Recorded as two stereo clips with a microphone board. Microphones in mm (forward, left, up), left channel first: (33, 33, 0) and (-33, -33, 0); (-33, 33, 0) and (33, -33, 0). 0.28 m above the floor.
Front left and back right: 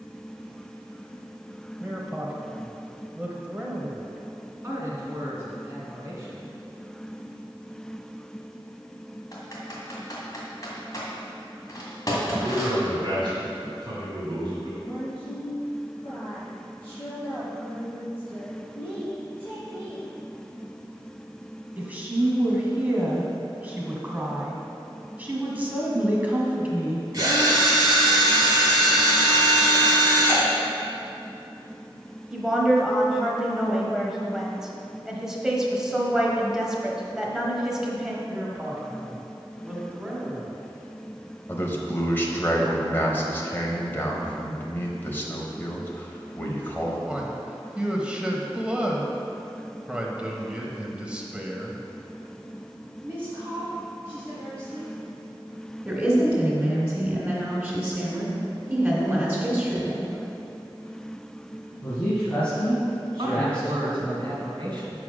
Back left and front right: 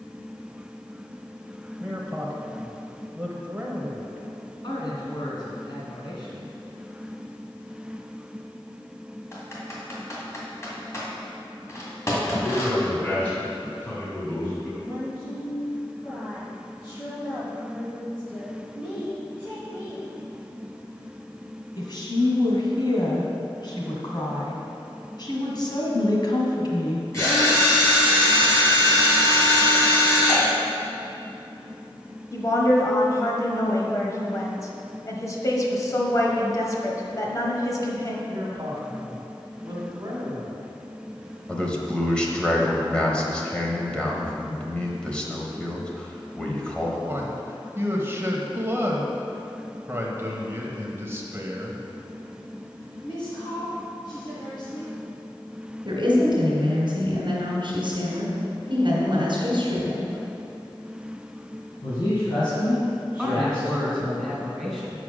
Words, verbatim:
Mayor Pocket looked thrilled. Ardent words of admiration. Those are the best. Tell me what Elizabeth likes. Monkey, frog, turtle, or rooster. Me, take me. If she were here, she would cry, she would certainly comfort me. He wandered on, hardly knowing where he went, and his face was so white and desperate that none of his companions... Mayor Pocket looked thrilled. Are those bluish, straggling masses hanging down from beneath the snowfields what you call fun? You have shed blood, cried Dovian in despair. Miss Cobb, she said earnestly. There isn't any Ramsay, and then Archie stammered. He hadn't last yesterday. Will you trust me? Ardent words of admiration.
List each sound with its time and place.
1.8 s a man speaking: 90° right, 0.9 m
4.6 s a man speaking: 170° left, 2.5 m
9.3 s typing on a keyboard: 85° left, 2.0 m
12.2 s a man speaking: 155° right, 3 m
14.8 s a woman speaking: 110° left, 3 m
21.8 s a woman speaking: 155° left, 1.7 m
27.1 s a drill: 175° right, 2.5 m
32.3 s a woman speaking: 145° left, 1.3 m
38.3 s a man speaking: 70° right, 1.8 m
41.5 s a man speaking: 70° left, 1.1 m
47.1 s a man speaking: 65° right, 1.0 m
53.0 s a woman speaking: 160° left, 2.5 m
55.9 s a woman speaking: 60° right, 1.8 m
61.8 s a man speaking: 120° left, 2 m
63.2 s a man speaking: 140° right, 2.5 m